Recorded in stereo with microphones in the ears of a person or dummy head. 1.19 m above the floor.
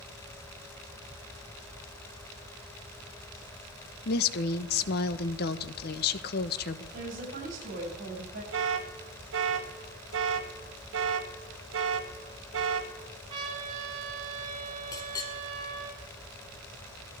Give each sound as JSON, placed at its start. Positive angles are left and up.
{"t": 4.0, "sound": "a woman speaking", "side_deg": 55, "distance_m": 1.1}
{"t": 6.9, "sound": "a woman speaking", "side_deg": -50, "distance_m": 7.0}
{"t": 8.5, "sound": "an alarm", "side_deg": -65, "distance_m": 1.5}
{"t": 13.3, "sound": "a trumpet", "side_deg": -30, "distance_m": 6.0}
{"t": 14.9, "sound": "a clink", "side_deg": 25, "distance_m": 2.0}